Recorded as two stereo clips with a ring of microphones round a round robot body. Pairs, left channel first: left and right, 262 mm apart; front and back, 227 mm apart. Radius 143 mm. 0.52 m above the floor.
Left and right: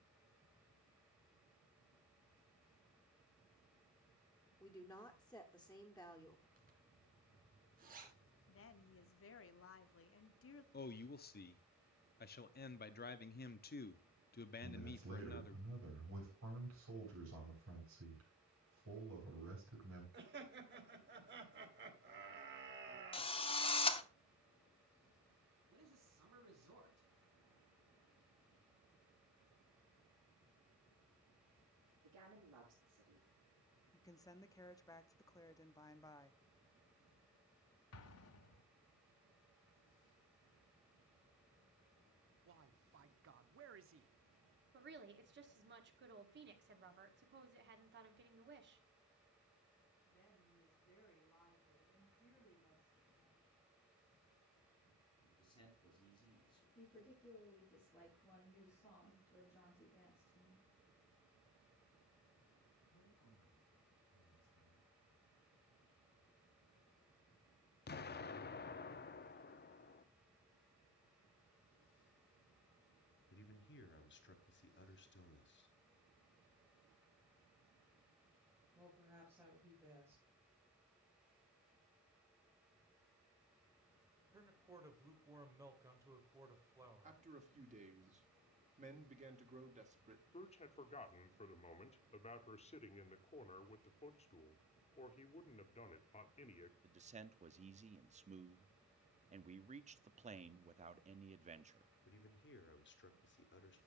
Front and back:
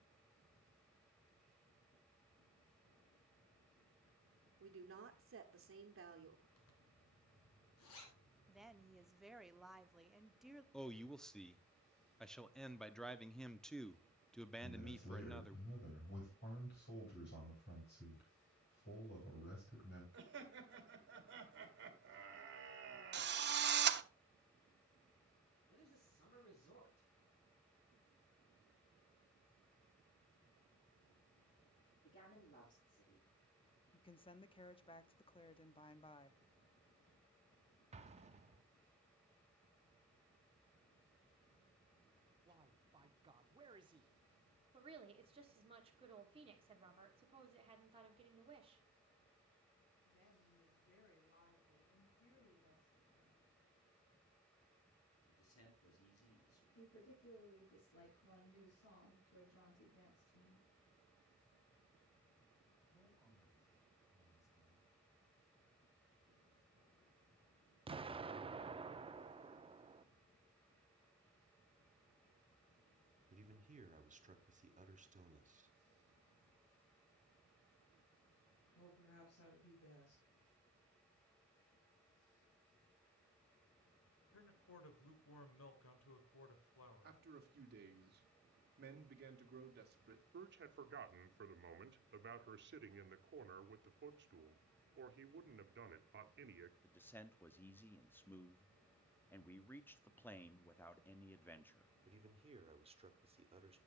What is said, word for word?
We do not set the same value. Then he is very lively and dearly... Oh, you will see. I shall end by driving him, too, to abandon me for another. another with armed soldiers on the front seat, full of arrested men. What is a summer resort? The gamin loves the city. You can send the carriage back to the Clarendon by and by. Why, by God, where is he? But really, it's just as much good old Phoenix, said Robert. Suppose it hadn't thought of getting the wish. Then he is very lively and dearly loves the city. The descent was easy. He particularly disliked one new song for John C. Grant's team. But even here I was struck with the utter stillness. Or perhaps that would be best. Turn a quart of lukewarm milk onto a quart of flour. After a few days, men began to grow desperate. Birch had forgotten, for the moment, about her sitting in the corner with the footstool, or he wouldn't have done it on any occasion. The descent was easy and smooth, and we reached the plain without any adventure. But even here I was struck with the utter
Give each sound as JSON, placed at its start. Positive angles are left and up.
{"t": 4.6, "sound": "a woman speaking", "azimuth_deg": 170, "distance_m": 1.4}
{"t": 6.6, "sound": "a zipper", "azimuth_deg": -30, "distance_m": 2.5}
{"t": 8.5, "sound": "a woman speaking", "azimuth_deg": 90, "distance_m": 1.0}
{"t": 10.7, "sound": "a man speaking", "azimuth_deg": 85, "distance_m": 0.7}
{"t": 14.6, "sound": "a man speaking", "azimuth_deg": -50, "distance_m": 7.5}
{"t": 20.1, "sound": "laughter", "azimuth_deg": -140, "distance_m": 2.5}
{"t": 23.1, "sound": "a drill", "azimuth_deg": 155, "distance_m": 1.0}
{"t": 25.7, "sound": "a man speaking", "azimuth_deg": -65, "distance_m": 5.0}
{"t": 32.0, "sound": "a woman speaking", "azimuth_deg": -60, "distance_m": 7.5}
{"t": 33.9, "sound": "a woman speaking", "azimuth_deg": 30, "distance_m": 0.8}
{"t": 37.9, "sound": "an explosion", "azimuth_deg": 120, "distance_m": 1.3}
{"t": 42.5, "sound": "a man speaking", "azimuth_deg": -115, "distance_m": 1.0}
{"t": 44.7, "sound": "a woman speaking", "azimuth_deg": -120, "distance_m": 1.8}
{"t": 50.0, "sound": "a woman speaking", "azimuth_deg": 15, "distance_m": 7.5}
{"t": 55.3, "sound": "a man speaking", "azimuth_deg": 20, "distance_m": 9.0}
{"t": 56.8, "sound": "a woman speaking", "azimuth_deg": 10, "distance_m": 5.5}
{"t": 62.9, "sound": "a man speaking", "azimuth_deg": 75, "distance_m": 5.0}
{"t": 67.9, "sound": "an explosion", "azimuth_deg": 120, "distance_m": 0.7}
{"t": 73.3, "sound": "a man speaking", "azimuth_deg": 130, "distance_m": 1.8}
{"t": 78.8, "sound": "a woman speaking", "azimuth_deg": -10, "distance_m": 4.0}
{"t": 84.3, "sound": "a man speaking", "azimuth_deg": -10, "distance_m": 2.0}
{"t": 87.0, "sound": "a man speaking", "azimuth_deg": -145, "distance_m": 1.7}
{"t": 90.3, "sound": "a man speaking", "azimuth_deg": 155, "distance_m": 1.3}
{"t": 96.8, "sound": "a man speaking", "azimuth_deg": -70, "distance_m": 0.8}
{"t": 102.0, "sound": "a man speaking", "azimuth_deg": 120, "distance_m": 1.7}